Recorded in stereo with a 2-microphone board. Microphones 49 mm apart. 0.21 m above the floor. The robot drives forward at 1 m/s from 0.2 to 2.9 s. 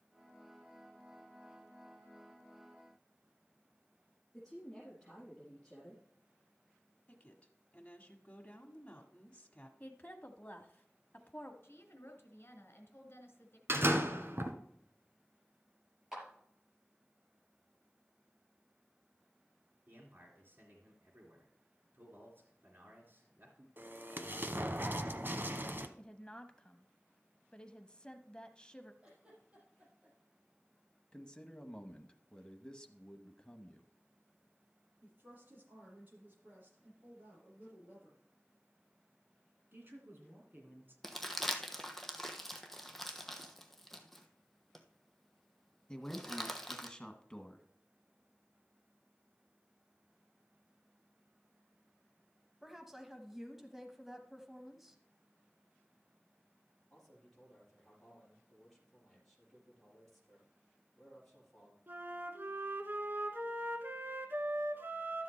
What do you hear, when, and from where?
4.3 s a woman speaking: 5° left (ahead or behind), 4 m
7.1 s a woman speaking: 25° left (ahead or behind), 1.2 m
9.8 s a woman speaking: 30° left (ahead or behind), 1.1 m
11.6 s a woman speaking: 50° left (ahead or behind), 1.6 m
13.7 s a door slam: 55° right (ahead or behind), 1.4 m
16.1 s a clap: 10° right (ahead or behind), 4.5 m
19.9 s a man speaking: 50° right (ahead or behind), 2.5 m
23.8 s an explosion: 45° right (ahead or behind), 0.9 m
26.0 s a woman speaking: 20° left (ahead or behind), 1.0 m
29.0 s a giggle: 30° right (ahead or behind), 6 m
31.1 s a man speaking: 20° left (ahead or behind), 1.1 m
35.0 s a woman speaking: 40° right (ahead or behind), 6 m
39.7 s a woman speaking: 50° right (ahead or behind), 2.5 m
41.0 s crumpling: 5° left (ahead or behind), 1.2 m
45.9 s a man speaking: 15° left (ahead or behind), 1.9 m
52.6 s a woman speaking: 5° right (ahead or behind), 1.1 m
56.9 s a man speaking: 5° left (ahead or behind), 5.5 m
61.9 s a flute: 45° right (ahead or behind), 1.0 m